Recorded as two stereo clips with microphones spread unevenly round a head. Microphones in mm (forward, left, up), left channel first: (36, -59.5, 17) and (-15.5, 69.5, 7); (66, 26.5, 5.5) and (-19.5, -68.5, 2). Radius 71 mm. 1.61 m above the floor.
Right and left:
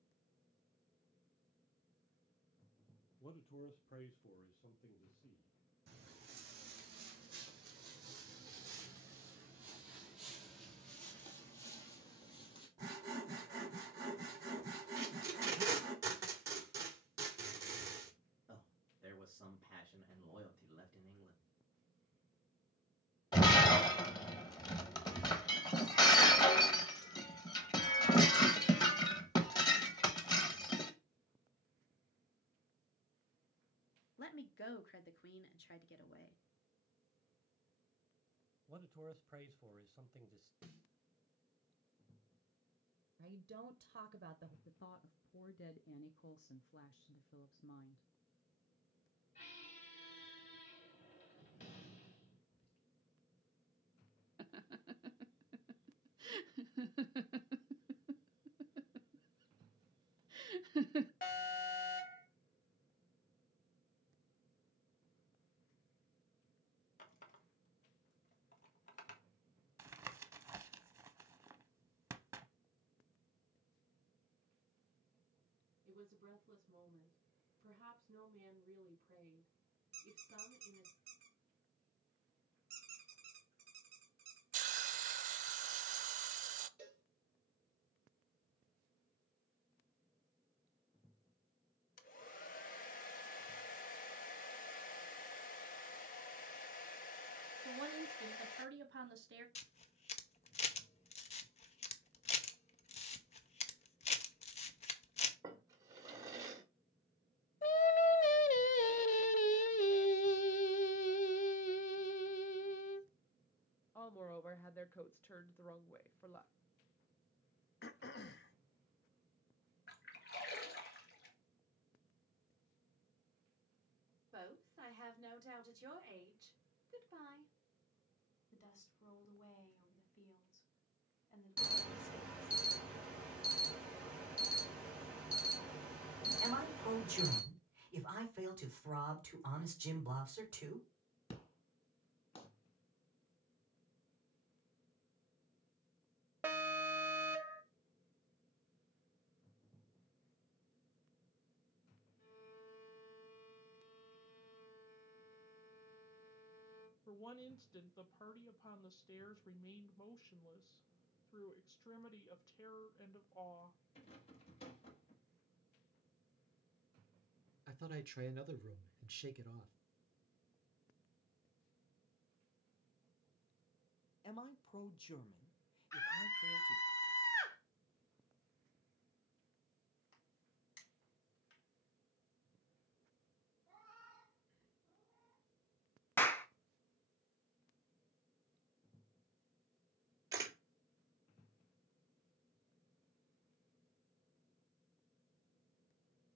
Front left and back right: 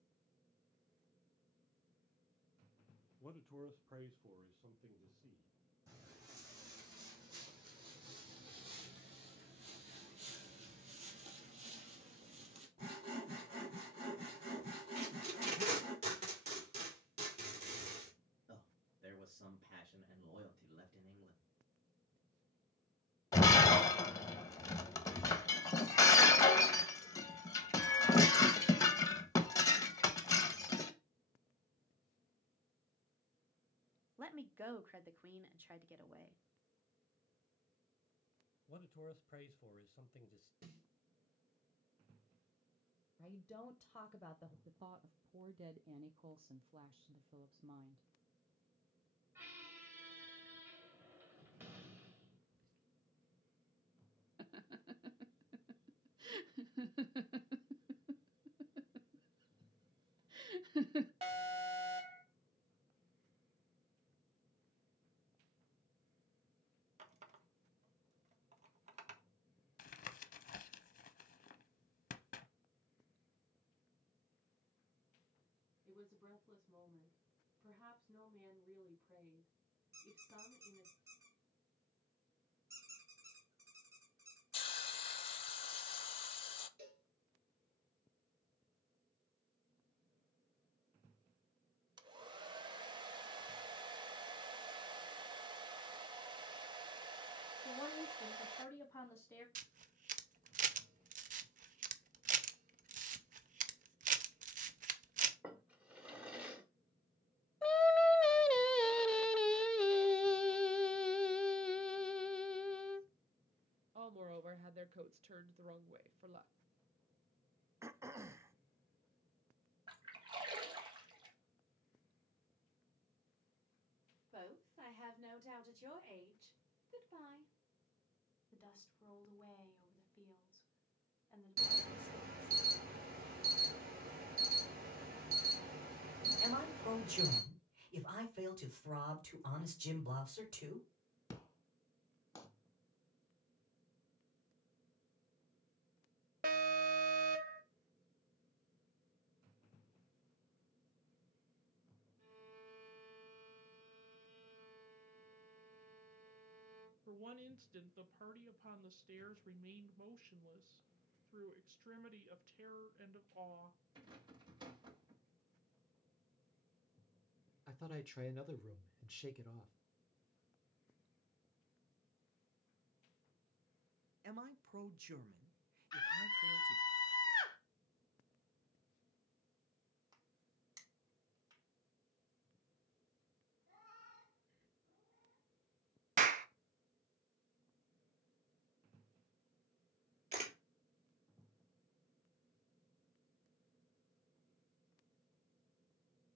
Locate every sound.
3.2 s a man speaking: 15° right, 0.7 m; by 5.5 s 110° right, 1.6 m
5.9 s footsteps: 160° left, 4 m; by 12.7 s 110° right, 2.5 m
12.8 s sawing: straight behind, 3.5 m
14.9 s tape being pulled: 175° right, 2.5 m
18.5 s a man speaking: 165° right, 3.5 m
23.3 s breaking glass: 15° right, 1.3 m
34.2 s a woman speaking: 55° right, 1.0 m
38.7 s a man speaking: 25° left, 0.7 m
40.6 s a snare drum: 165° right, 3.5 m
43.2 s a woman speaking: 130° left, 0.9 m
44.6 s a woman speaking: 85° right, 0.6 m
49.4 s a squeak: 65° right, 1.9 m
52.5 s whispering: 120° right, 1.2 m
54.4 s laughter: 175° left, 0.5 m
61.2 s an alarm: 95° right, 2 m
67.0 s a running tap: 105° right, 1.4 m
69.8 s tapping: 40° left, 0.7 m
75.8 s a woman speaking: 150° left, 3 m
79.9 s a squeak: 160° left, 3 m
84.5 s a hiss: 90° left, 0.5 m
86.8 s a cowbell: 165° right, 4 m
92.0 s a hair dryer: 80° right, 0.8 m
97.7 s a woman speaking: 125° left, 1.0 m
99.5 s a camera shutter: 115° right, 0.7 m
105.4 s a drawer: 160° left, 1.3 m
107.6 s singing: 35° right, 0.6 m
114.0 s a woman speaking: 135° right, 0.7 m
117.8 s throat clearing: 60° right, 0.6 m
119.9 s a splash: 80° right, 1.6 m
124.3 s a woman speaking: straight behind, 4 m
128.5 s a woman speaking: 30° right, 2.5 m
131.6 s an alarm: 165° right, 2.5 m
136.4 s a man speaking: 170° right, 5 m
141.3 s an explosion: 20° right, 2.0 m
146.4 s an alarm: 170° right, 0.8 m
152.2 s a violin: 105° right, 1.5 m
157.1 s a woman speaking: 130° right, 1.1 m
163.9 s a rattle: 90° right, 1.1 m
167.7 s a man speaking: 140° left, 0.7 m
174.2 s a man speaking: 125° right, 0.7 m
175.9 s a scream: 5° right, 0.7 m
180.1 s a crack: 70° right, 2.5 m
183.7 s a cat meowing: 165° right, 4 m
186.2 s a clap: 140° right, 0.6 m
190.3 s a camera shutter: straight behind, 2 m